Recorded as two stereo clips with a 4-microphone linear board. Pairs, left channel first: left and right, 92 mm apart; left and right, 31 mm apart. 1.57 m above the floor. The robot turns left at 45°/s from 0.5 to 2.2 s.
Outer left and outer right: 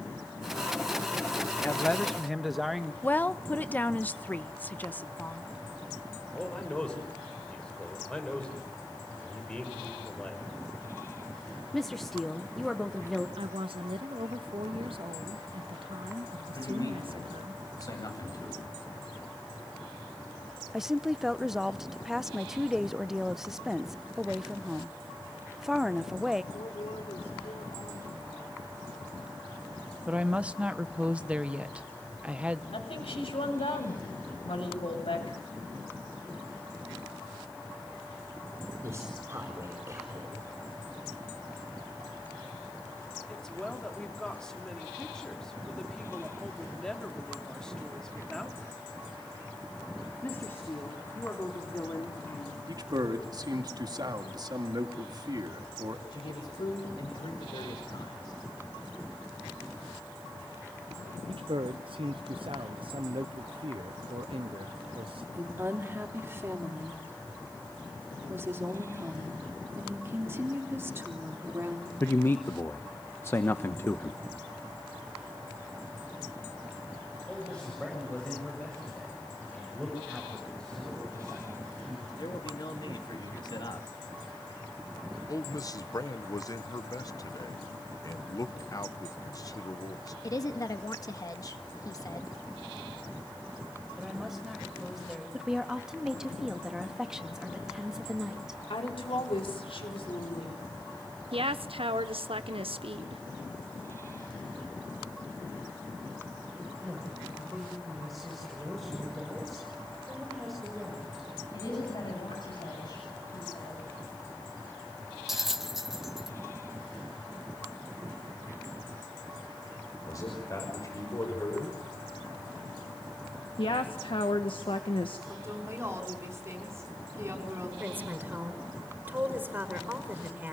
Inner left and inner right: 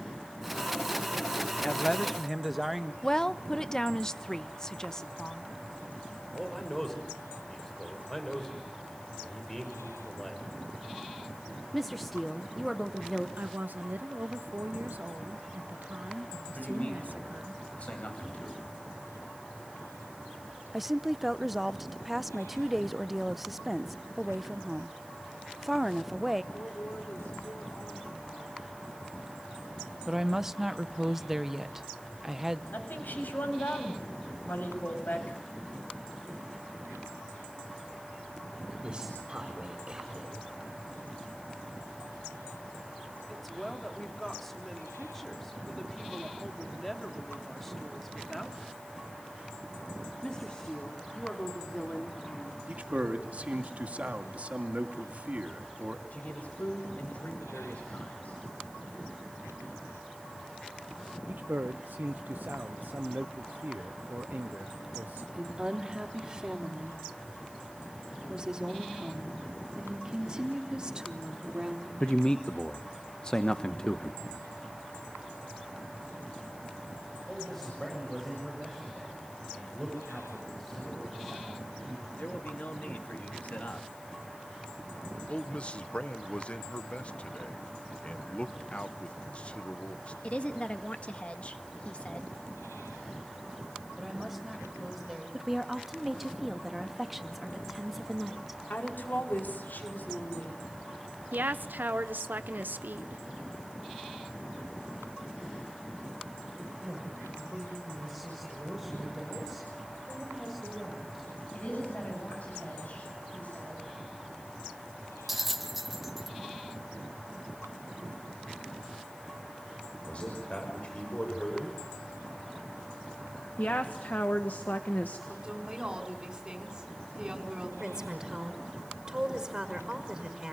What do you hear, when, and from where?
1.5 s a man speaking: 25° left (ahead or behind), 1.5 m; by 2.9 s centre (ahead or behind), 1.5 m
3.0 s a woman speaking: 20° left (ahead or behind), 1.0 m
6.3 s a man speaking: 10° left (ahead or behind), 6.5 m
11.7 s a woman speaking: centre (ahead or behind), 1.4 m
13.4 s a woman speaking: 70° right (ahead or behind), 1.7 m
16.6 s a man speaking: 45° left (ahead or behind), 9.5 m
20.7 s a woman speaking: 5° right (ahead or behind), 0.6 m
26.5 s a woman speaking: 85° left, 4 m
30.1 s a woman speaking: 15° right (ahead or behind), 1.3 m
32.7 s a woman speaking: 85° left, 8 m
38.8 s a man speaking: 30° right (ahead or behind), 4.5 m
43.3 s a woman speaking: 10° left (ahead or behind), 3.5 m
50.2 s a woman speaking: 25° left (ahead or behind), 4 m
52.7 s a man speaking: 50° right (ahead or behind), 2.5 m
56.1 s a man speaking: 70° left (ahead or behind), 6.5 m
61.3 s a man speaking: 70° right (ahead or behind), 0.8 m
65.3 s a woman speaking: 25° right (ahead or behind), 3.5 m
72.0 s a man speaking: 30° left (ahead or behind), 1.0 m
77.3 s a man speaking: 10° left (ahead or behind), 7.5 m
82.2 s a man speaking: 50° left (ahead or behind), 3.5 m
85.3 s a man speaking: 40° left (ahead or behind), 1.3 m
90.2 s a woman speaking: 40° left (ahead or behind), 1.8 m
94.0 s a woman speaking: 5° right (ahead or behind), 8 m
95.3 s a woman speaking: 5° right (ahead or behind), 2.5 m
98.7 s a woman speaking: 75° left (ahead or behind), 5 m
101.3 s a woman speaking: 85° right, 1.3 m
106.8 s a woman speaking: centre (ahead or behind), 8 m
111.5 s a woman speaking: 55° left (ahead or behind), 9 m
115.3 s a bell: 5° right (ahead or behind), 2.5 m
120.1 s a man speaking: 40° left (ahead or behind), 6.5 m
123.6 s a woman speaking: 65° left (ahead or behind), 1.6 m
125.3 s a woman speaking: 30° right (ahead or behind), 5.5 m
127.8 s a woman speaking: 20° right (ahead or behind), 5 m